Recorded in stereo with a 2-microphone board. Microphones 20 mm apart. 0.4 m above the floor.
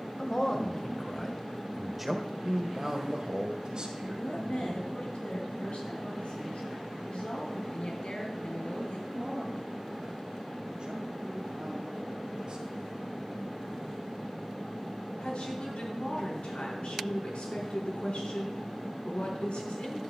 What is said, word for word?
Come on, he cried, and jumping down the hole, disappeared. What men, according to their personalities, resolve to connect there and will get more. Jumping down the hole, disappeared. Had she lived in modern times, she would have expected the question, what is his income?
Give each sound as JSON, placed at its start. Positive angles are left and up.
{"t": 0.2, "sound": "a man speaking", "side_deg": 45, "distance_m": 1.5}
{"t": 4.2, "sound": "a woman speaking", "side_deg": 75, "distance_m": 6.0}
{"t": 7.7, "sound": "a woman speaking", "side_deg": 55, "distance_m": 3.5}
{"t": 9.1, "sound": "a man speaking", "side_deg": -45, "distance_m": 2.5}
{"t": 15.2, "sound": "a woman speaking", "side_deg": 75, "distance_m": 5.5}